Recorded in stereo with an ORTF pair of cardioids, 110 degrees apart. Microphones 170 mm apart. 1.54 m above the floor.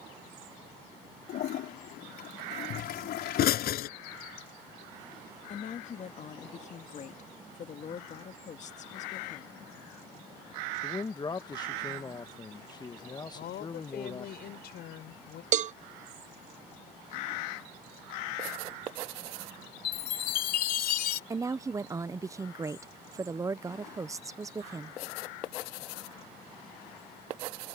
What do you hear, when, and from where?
1.3 s a toilet flushing: 70° left
2.7 s a pop: 65° left
5.5 s a woman speaking: 45° left
10.8 s a man speaking: 25° left
13.3 s a woman speaking: 65° left
15.5 s a cowbell: 45° right
19.9 s a chime: 65° left
21.3 s a woman speaking: 20° right